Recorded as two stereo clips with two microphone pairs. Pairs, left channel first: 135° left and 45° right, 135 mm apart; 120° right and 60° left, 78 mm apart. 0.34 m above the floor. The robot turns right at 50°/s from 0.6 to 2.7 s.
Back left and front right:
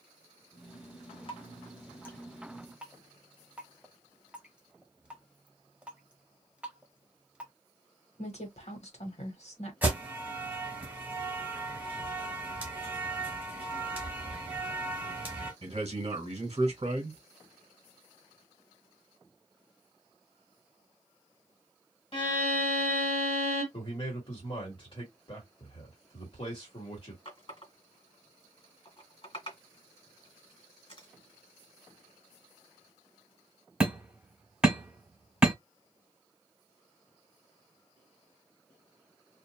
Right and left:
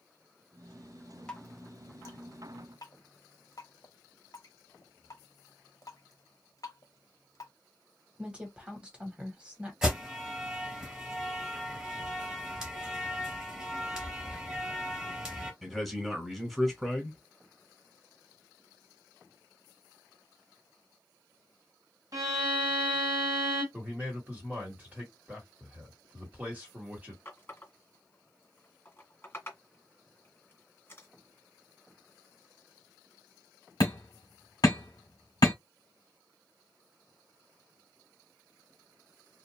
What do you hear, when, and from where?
1.3 s dripping: 165° left, 0.9 m; by 7.5 s 125° right, 0.9 m
8.2 s a woman speaking: 135° left, 1.4 m
9.8 s an alarm: 5° left, 1.8 m
15.6 s a man speaking: 20° right, 1.2 m
22.1 s a violin: 95° left, 1.8 m
23.7 s a man speaking: 120° left, 1.6 m
27.2 s a running tap: straight behind, 1.9 m
33.8 s hammering: 125° right, 1.3 m